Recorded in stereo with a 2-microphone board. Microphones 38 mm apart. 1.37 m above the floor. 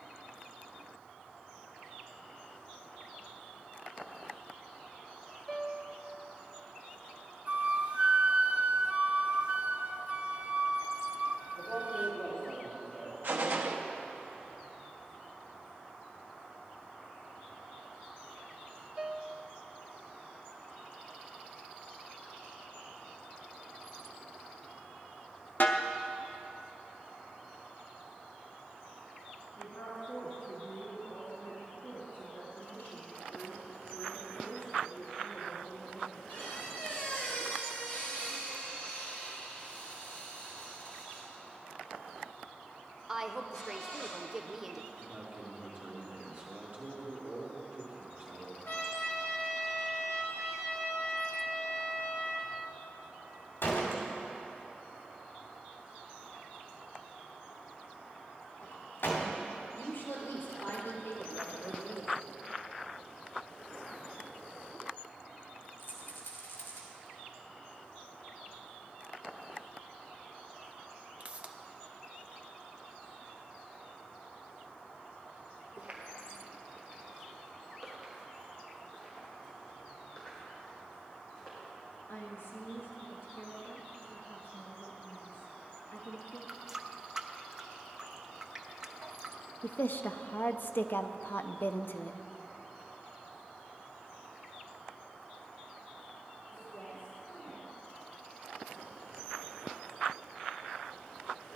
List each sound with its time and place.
5.5 s a piano: 5° left (ahead or behind), 1.0 m
7.5 s a flute: 35° right (ahead or behind), 0.6 m
11.6 s a man speaking: 25° left (ahead or behind), 3 m
13.2 s a gunshot: 60° right (ahead or behind), 0.9 m
19.0 s a piano: 25° right (ahead or behind), 0.7 m
25.6 s a snare drum: 55° left (ahead or behind), 0.8 m
29.6 s a woman speaking: 70° left (ahead or behind), 2.5 m
36.3 s a squeak: 35° left (ahead or behind), 5.5 m
43.1 s a woman speaking: 10° right (ahead or behind), 0.8 m
45.0 s a man speaking: 45° right (ahead or behind), 2.5 m
48.6 s a trumpet: 60° left (ahead or behind), 3 m
53.6 s a door slam: 80° left, 2.5 m
59.7 s a woman speaking: 85° left, 4.5 m
65.8 s a rattle: 75° left (ahead or behind), 2.5 m
71.2 s a pop: 35° right (ahead or behind), 0.6 m
75.8 s footsteps: 40° right (ahead or behind), 1.9 m; by 81.6 s 25° left (ahead or behind), 5 m
82.1 s a woman speaking: 75° left (ahead or behind), 1.6 m
86.5 s a running tap: 15° right (ahead or behind), 0.6 m
89.6 s a woman speaking: 65° left (ahead or behind), 0.5 m
96.5 s a woman speaking: 65° left (ahead or behind), 3.5 m